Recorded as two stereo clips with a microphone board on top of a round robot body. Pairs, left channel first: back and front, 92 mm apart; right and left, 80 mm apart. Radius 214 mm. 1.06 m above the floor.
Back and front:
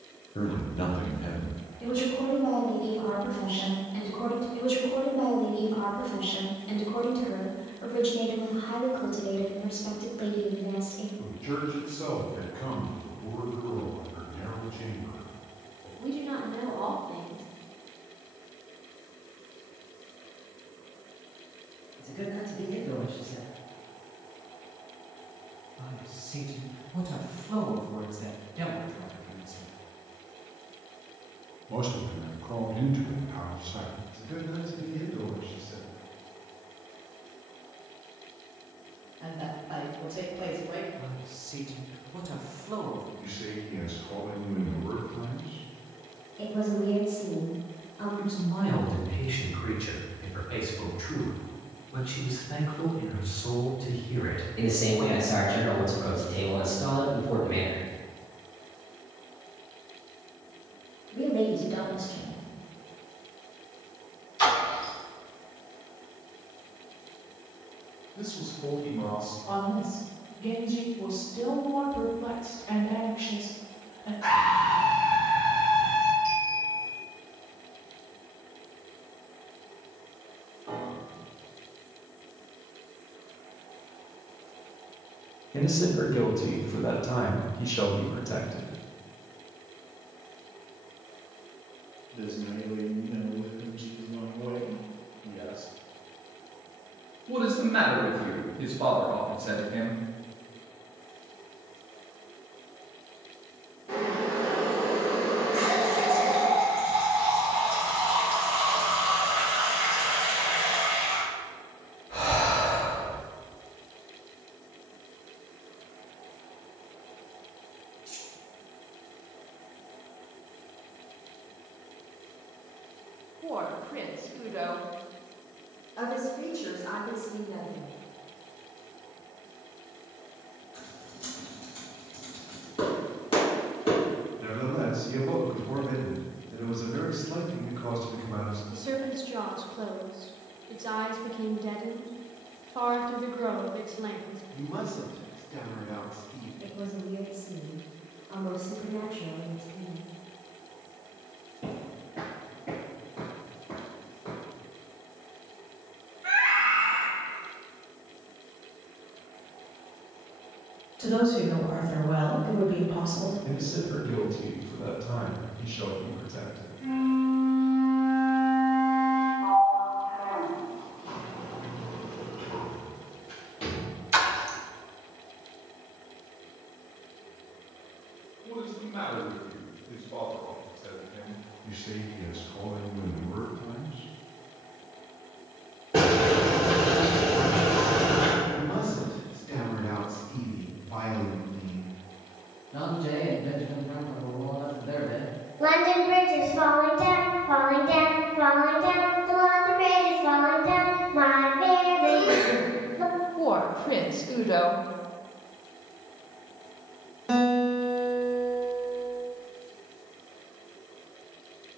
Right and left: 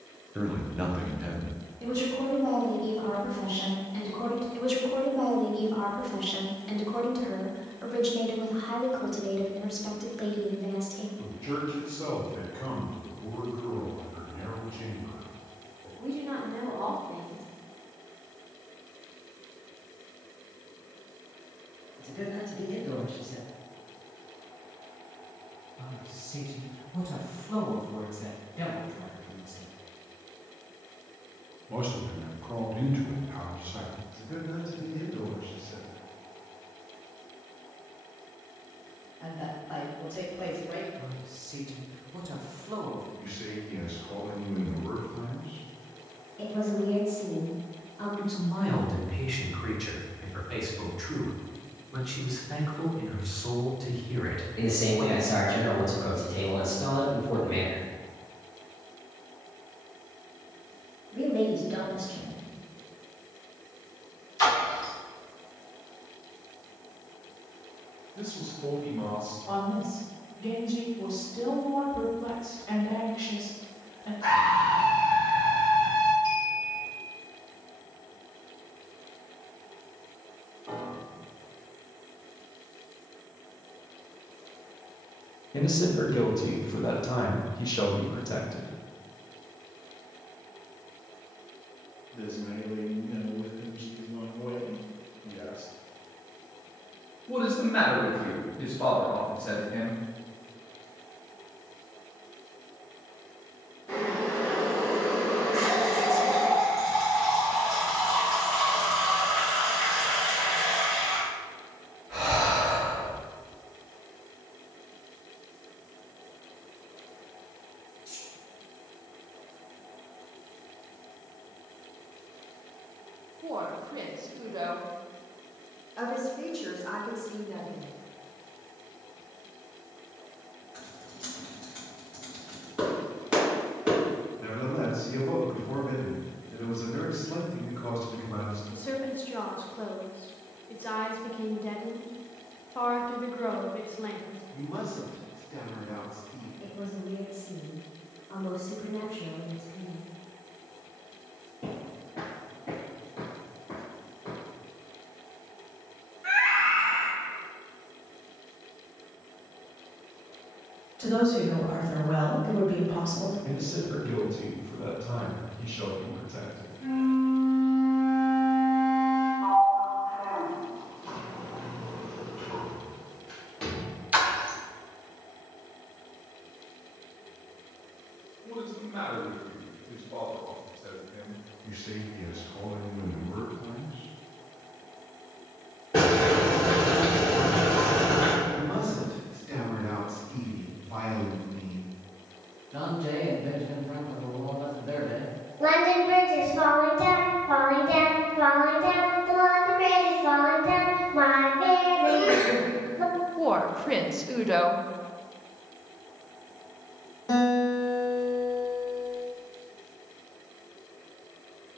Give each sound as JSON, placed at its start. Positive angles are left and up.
{"t": 0.3, "sound": "a man speaking", "azimuth_deg": 170, "distance_m": 0.5}
{"t": 1.8, "sound": "a woman speaking", "azimuth_deg": -145, "distance_m": 1.3}
{"t": 4.5, "sound": "a woman speaking", "azimuth_deg": 180, "distance_m": 0.7}
{"t": 11.2, "sound": "a man speaking", "azimuth_deg": -155, "distance_m": 1.2}
{"t": 16.0, "sound": "a woman speaking", "azimuth_deg": 35, "distance_m": 0.7}
{"t": 22.0, "sound": "a man speaking", "azimuth_deg": -165, "distance_m": 1.6}
{"t": 25.8, "sound": "a man speaking", "azimuth_deg": -45, "distance_m": 1.4}
{"t": 31.7, "sound": "a man speaking", "azimuth_deg": 25, "distance_m": 0.6}
{"t": 34.1, "sound": "a man speaking", "azimuth_deg": -50, "distance_m": 1.2}
{"t": 39.2, "sound": "a woman speaking", "azimuth_deg": -25, "distance_m": 1.1}
{"t": 41.0, "sound": "a man speaking", "azimuth_deg": 50, "distance_m": 0.5}
{"t": 43.2, "sound": "a man speaking", "azimuth_deg": -35, "distance_m": 0.9}
{"t": 46.4, "sound": "a woman speaking", "azimuth_deg": -145, "distance_m": 2.0}
{"t": 48.2, "sound": "a man speaking", "azimuth_deg": 180, "distance_m": 0.9}
{"t": 54.6, "sound": "a man speaking", "azimuth_deg": -130, "distance_m": 1.3}
{"t": 61.1, "sound": "a woman speaking", "azimuth_deg": 165, "distance_m": 1.4}
{"t": 64.4, "sound": "a splash", "azimuth_deg": -135, "distance_m": 1.2}
{"t": 68.2, "sound": "a man speaking", "azimuth_deg": 155, "distance_m": 0.9}
{"t": 69.5, "sound": "a woman speaking", "azimuth_deg": -140, "distance_m": 1.5}
{"t": 74.2, "sound": "a scream", "azimuth_deg": -125, "distance_m": 0.7}
{"t": 76.2, "sound": "a clink", "azimuth_deg": 165, "distance_m": 1.2}
{"t": 80.7, "sound": "a piano", "azimuth_deg": 30, "distance_m": 0.9}
{"t": 85.5, "sound": "a man speaking", "azimuth_deg": -125, "distance_m": 0.5}
{"t": 92.1, "sound": "a man speaking", "azimuth_deg": -20, "distance_m": 0.6}
{"t": 97.3, "sound": "a man speaking", "azimuth_deg": -15, "distance_m": 0.5}
{"t": 103.9, "sound": "boiling", "azimuth_deg": -150, "distance_m": 1.1}
{"t": 105.5, "sound": "a running tap", "azimuth_deg": 0, "distance_m": 0.5}
{"t": 112.1, "sound": "breathing", "azimuth_deg": -175, "distance_m": 1.4}
{"t": 118.0, "sound": "a dropped coin", "azimuth_deg": -120, "distance_m": 1.3}
{"t": 123.4, "sound": "a woman speaking", "azimuth_deg": 65, "distance_m": 0.5}
{"t": 126.0, "sound": "a woman speaking", "azimuth_deg": -175, "distance_m": 0.8}
{"t": 130.7, "sound": "typing on a keyboard", "azimuth_deg": -170, "distance_m": 0.8}
{"t": 132.8, "sound": "a clap", "azimuth_deg": 170, "distance_m": 1.8}
{"t": 134.4, "sound": "a man speaking", "azimuth_deg": -40, "distance_m": 1.0}
{"t": 138.7, "sound": "a woman speaking", "azimuth_deg": -25, "distance_m": 0.6}
{"t": 144.5, "sound": "a man speaking", "azimuth_deg": -135, "distance_m": 1.1}
{"t": 146.6, "sound": "a woman speaking", "azimuth_deg": -40, "distance_m": 1.2}
{"t": 151.6, "sound": "footsteps", "azimuth_deg": -15, "distance_m": 1.1}
{"t": 156.2, "sound": "a scream", "azimuth_deg": -10, "distance_m": 1.2}
{"t": 161.0, "sound": "a woman speaking", "azimuth_deg": -160, "distance_m": 1.8}
{"t": 163.4, "sound": "a man speaking", "azimuth_deg": -145, "distance_m": 1.9}
{"t": 166.8, "sound": "a flute", "azimuth_deg": -115, "distance_m": 0.6}
{"t": 169.4, "sound": "a sliding door", "azimuth_deg": -170, "distance_m": 0.7}
{"t": 174.1, "sound": "a splash", "azimuth_deg": 35, "distance_m": 0.8}
{"t": 178.4, "sound": "a man speaking", "azimuth_deg": -170, "distance_m": 1.4}
{"t": 181.6, "sound": "a man speaking", "azimuth_deg": -35, "distance_m": 1.1}
{"t": 185.9, "sound": "boiling", "azimuth_deg": -40, "distance_m": 1.0}
{"t": 188.5, "sound": "a man speaking", "azimuth_deg": 175, "distance_m": 1.6}
{"t": 192.7, "sound": "a man speaking", "azimuth_deg": 160, "distance_m": 1.2}
{"t": 195.6, "sound": "singing", "azimuth_deg": 45, "distance_m": 0.6}
{"t": 202.0, "sound": "a sneeze", "azimuth_deg": -25, "distance_m": 0.6}
{"t": 203.4, "sound": "a woman speaking", "azimuth_deg": 175, "distance_m": 0.5}
{"t": 207.3, "sound": "a guitar", "azimuth_deg": -80, "distance_m": 0.8}